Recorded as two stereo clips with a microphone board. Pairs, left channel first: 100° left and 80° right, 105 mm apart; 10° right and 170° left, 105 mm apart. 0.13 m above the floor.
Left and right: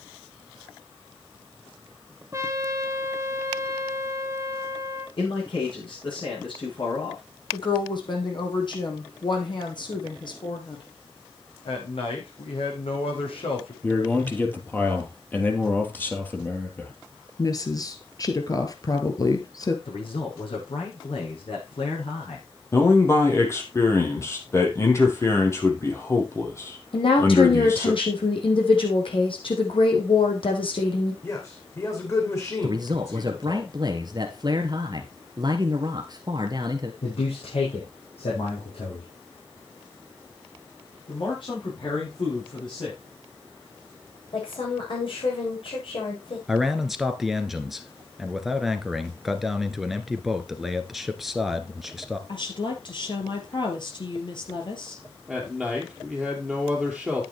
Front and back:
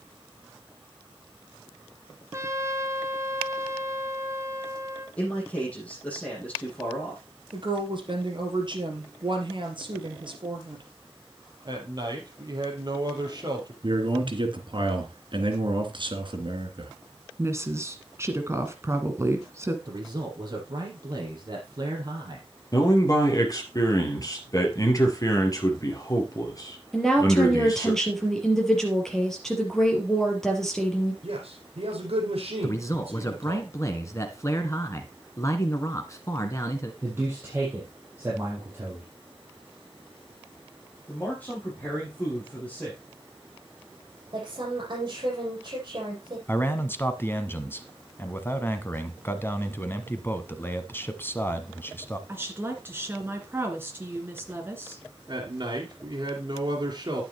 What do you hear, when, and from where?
2.3 s a trumpet: 135° right, 1.9 m
5.2 s a man speaking: 65° left, 8 m
7.5 s a woman speaking: 135° left, 3.5 m
11.7 s a man speaking: 125° left, 4 m
13.8 s a man speaking: 170° left, 2.5 m
17.4 s a woman speaking: 125° left, 1.7 m
19.9 s a man speaking: 125° left, 5.5 m
22.7 s a man speaking: 40° left, 3 m
26.9 s a woman speaking: 75° left, 4 m
31.2 s a man speaking: 160° left, 5.5 m
32.6 s a man speaking: 60° right, 1.4 m
37.0 s a man speaking: 105° left, 5.5 m
41.1 s a man speaking: 65° left, 6.5 m
44.3 s a woman speaking: 130° left, 6.5 m
46.5 s a man speaking: 5° left, 1.2 m
52.3 s a woman speaking: 110° left, 2.5 m
55.3 s a man speaking: 170° right, 2.5 m